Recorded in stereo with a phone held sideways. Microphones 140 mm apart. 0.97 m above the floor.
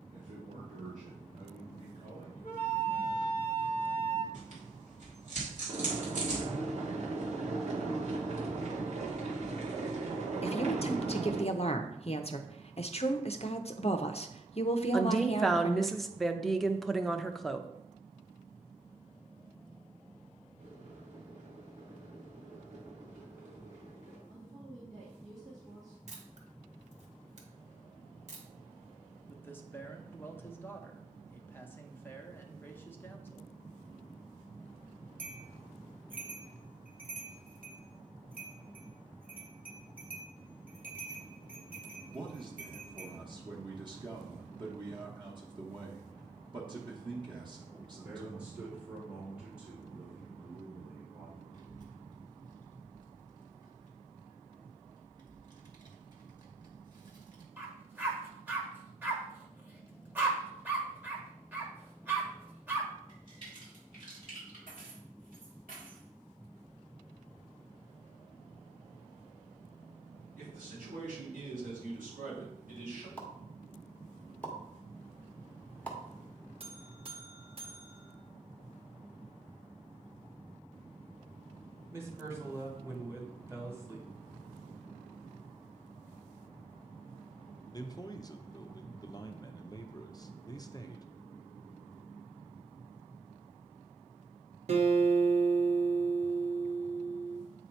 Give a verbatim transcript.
If it weren't urgent, I wouldn't be calling you. If you attempt to give the alarm, he answered, as true as God's above us, you will feel Undine my hand. found Missus Van Degen putting on her cloak. With this baron dwelt his daughter, a passing fair and gracious damsel. What is there for us when we discover that we are out of the way, but to bethink ourselves? Baron stood for a moment or two, looking gloomily upon them. If the situation is as you describe it, it is shut. Miss Ursula Winwood fell asleep. Employees of the building, the linemen and laborers, they stayed.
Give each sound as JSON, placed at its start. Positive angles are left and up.
{"t": 0.1, "sound": "a man speaking", "side_deg": -65, "distance_m": 2.0}
{"t": 2.4, "sound": "a flute", "side_deg": 15, "distance_m": 1.0}
{"t": 4.3, "sound": "tearing paper", "side_deg": -60, "distance_m": 2.0}
{"t": 5.7, "sound": "boiling", "side_deg": -50, "distance_m": 1.7}
{"t": 10.4, "sound": "a woman speaking", "side_deg": 45, "distance_m": 0.5}
{"t": 14.9, "sound": "a woman speaking", "side_deg": 0, "distance_m": 0.5}
{"t": 20.6, "sound": "boiling", "side_deg": -60, "distance_m": 3.0}
{"t": 24.3, "sound": "a woman speaking", "side_deg": -60, "distance_m": 1.9}
{"t": 26.1, "sound": "a camera shutter", "side_deg": -60, "distance_m": 1.3}
{"t": 29.3, "sound": "a man speaking", "side_deg": 15, "distance_m": 0.9}
{"t": 35.2, "sound": "a bell", "side_deg": -80, "distance_m": 1.5}
{"t": 42.1, "sound": "a man speaking", "side_deg": -35, "distance_m": 1.0}
{"t": 47.9, "sound": "a man speaking", "side_deg": -35, "distance_m": 1.9}
{"t": 51.5, "sound": "a child speaking", "side_deg": -30, "distance_m": 2.0}
{"t": 57.6, "sound": "a dog barking", "side_deg": -15, "distance_m": 1.4}
{"t": 63.1, "sound": "a crack", "side_deg": -45, "distance_m": 3.5}
{"t": 64.7, "sound": "keys jangling", "side_deg": -80, "distance_m": 1.8}
{"t": 70.4, "sound": "a man speaking", "side_deg": -70, "distance_m": 3.5}
{"t": 73.2, "sound": "a pop", "side_deg": 10, "distance_m": 1.2}
{"t": 76.6, "sound": "a buzzer", "side_deg": -40, "distance_m": 0.8}
{"t": 81.9, "sound": "a man speaking", "side_deg": -20, "distance_m": 1.4}
{"t": 87.7, "sound": "a man speaking", "side_deg": 25, "distance_m": 0.5}
{"t": 94.7, "sound": "a guitar", "side_deg": -50, "distance_m": 1.2}